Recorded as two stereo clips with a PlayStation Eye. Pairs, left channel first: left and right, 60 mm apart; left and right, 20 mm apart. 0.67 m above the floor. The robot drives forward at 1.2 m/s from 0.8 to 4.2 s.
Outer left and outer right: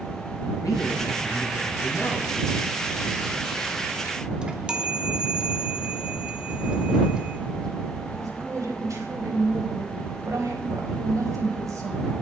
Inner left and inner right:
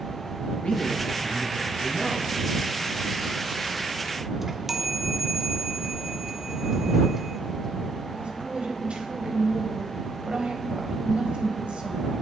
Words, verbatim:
Really, it's just you know. How would you control him more? What I have nothing but sorrow.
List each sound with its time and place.
0.6 s a man speaking: 80° left, 6.5 m; by 2.3 s 75° left (ahead or behind), 6.5 m
4.4 s a chime: 15° right (ahead or behind), 1.4 m
8.1 s a woman speaking: 70° right (ahead or behind), 4 m